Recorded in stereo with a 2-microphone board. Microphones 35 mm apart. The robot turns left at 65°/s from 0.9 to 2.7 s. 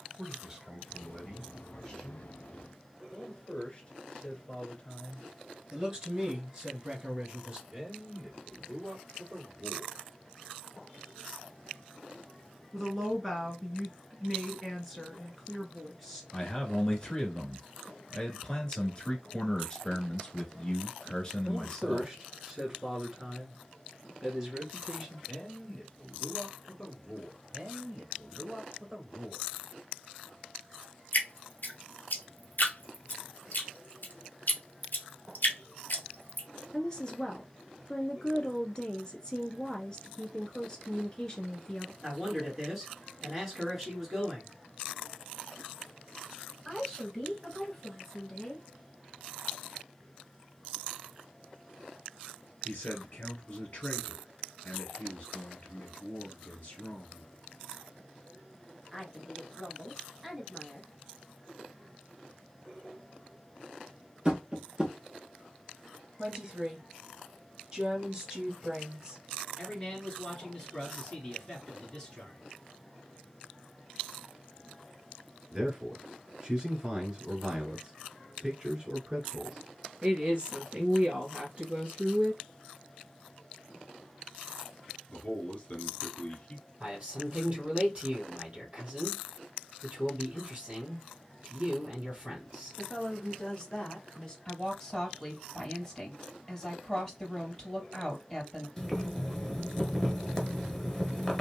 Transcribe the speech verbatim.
Where did this come from, Letty? Question. The one first, said Father Time. It looks to me, said Breckenridge, then it blew up with a roar. With a low bow, the youth made answer in a clear voice. I have only three of them. I had planned some three-corner experiments with you, Carson, and myself. First, said Father Time, that his reputation, and it blew up with a roar. And it blew up with a roar. And this as well, for in the good old days it seemed wise to keep in close communication with the other. I wondered at this, and asked her if she was going. I shall be a butterfly someday. He said the Count was a traitor, and that he was going to make war against Rome. I think it was humble and admired. twenty-three. German stewed brains. Every man was watching the scrub to see the effect of the discharge. Therefore, choosing vines or violets, pictures or pretzels. It is something we all have to go through with. The whole is then quickly heaped. I have something to relate to you, my dear cousin, which will be interesting to you and your friends. The fellow who does that, Miss... I walked softly, by instinct, as I crossed the room to look out at the...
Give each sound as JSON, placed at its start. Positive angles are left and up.
{"t": 0.2, "sound": "a man speaking", "azimuth_deg": -150, "distance_m": 1.7}
{"t": 3.1, "sound": "a man speaking", "side_deg": 25, "distance_m": 1.7}
{"t": 5.7, "sound": "a man speaking", "side_deg": -25, "distance_m": 1.5}
{"t": 7.7, "sound": "a man speaking", "side_deg": 0, "distance_m": 2.5}
{"t": 12.7, "sound": "a woman speaking", "side_deg": 0, "distance_m": 1.2}
{"t": 16.3, "sound": "a man speaking", "side_deg": 20, "distance_m": 1.3}
{"t": 21.4, "sound": "a man speaking", "side_deg": -20, "distance_m": 1.2}
{"t": 25.3, "sound": "a man speaking", "side_deg": 15, "distance_m": 2.5}
{"t": 27.5, "sound": "a man speaking", "side_deg": -15, "distance_m": 1.2}
{"t": 31.1, "sound": "dripping", "side_deg": 55, "distance_m": 1.1}
{"t": 36.7, "sound": "a woman speaking", "side_deg": 20, "distance_m": 1.2}
{"t": 42.0, "sound": "a man speaking", "side_deg": -5, "distance_m": 1.7}
{"t": 46.6, "sound": "a woman speaking", "side_deg": 5, "distance_m": 1.4}
{"t": 52.6, "sound": "a man speaking", "side_deg": 30, "distance_m": 1.9}
{"t": 58.9, "sound": "a woman speaking", "side_deg": -5, "distance_m": 1.3}
{"t": 64.2, "sound": "tapping", "side_deg": -25, "distance_m": 1.4}
{"t": 66.2, "sound": "a woman speaking", "side_deg": -25, "distance_m": 1.4}
{"t": 69.6, "sound": "a man speaking", "side_deg": 10, "distance_m": 1.8}
{"t": 75.5, "sound": "a man speaking", "side_deg": -25, "distance_m": 1.5}
{"t": 80.0, "sound": "a woman speaking", "side_deg": -30, "distance_m": 1.7}
{"t": 85.1, "sound": "a man speaking", "side_deg": 30, "distance_m": 1.6}
{"t": 86.8, "sound": "a man speaking", "side_deg": -25, "distance_m": 2.0}
{"t": 92.8, "sound": "a woman speaking", "side_deg": 20, "distance_m": 1.6}
{"t": 94.5, "sound": "a woman speaking", "side_deg": 5, "distance_m": 2.5}
{"t": 98.8, "sound": "boiling", "side_deg": 10, "distance_m": 0.9}